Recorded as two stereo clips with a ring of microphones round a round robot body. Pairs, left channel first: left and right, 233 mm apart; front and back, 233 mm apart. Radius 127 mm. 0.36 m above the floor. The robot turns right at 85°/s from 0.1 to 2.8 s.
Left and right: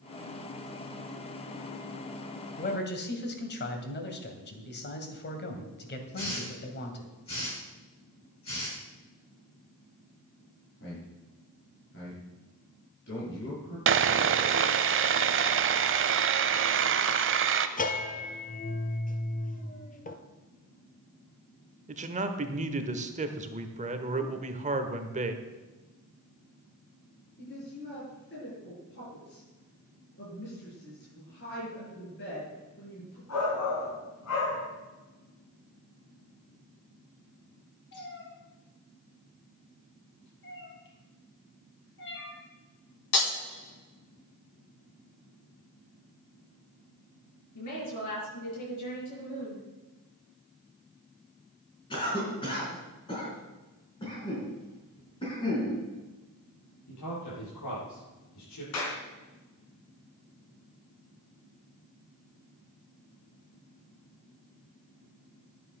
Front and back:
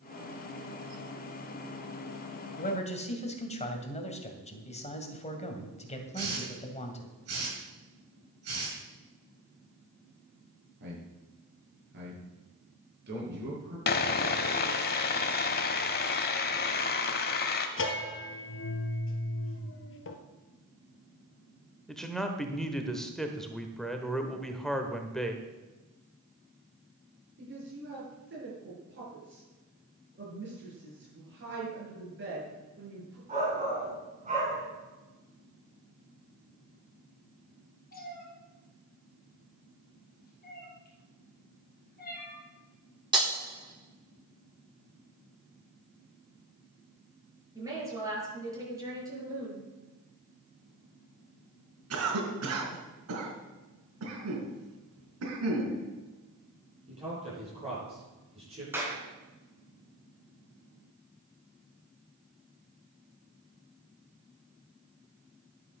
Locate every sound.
2.6 s a man speaking: 40° left, 2.5 m; by 7.1 s 55° left, 2.5 m
6.1 s a hiss: 160° left, 7.5 m
10.8 s a man speaking: 135° left, 7 m
13.9 s sawing: 55° right, 0.8 m
17.8 s a bell: 35° left, 1.5 m
21.9 s a man speaking: 85° right, 1.2 m
27.4 s a woman speaking: 140° left, 7.5 m
33.3 s a shout: 125° left, 4.5 m
37.9 s a cat meowing: 50° left, 4 m
43.1 s breaking glass: 110° left, 7.5 m
47.5 s a woman speaking: 105° left, 6.5 m
51.9 s a cough: 160° left, 4 m
56.9 s a man speaking: 115° left, 8 m
58.7 s a clap: 100° left, 3.5 m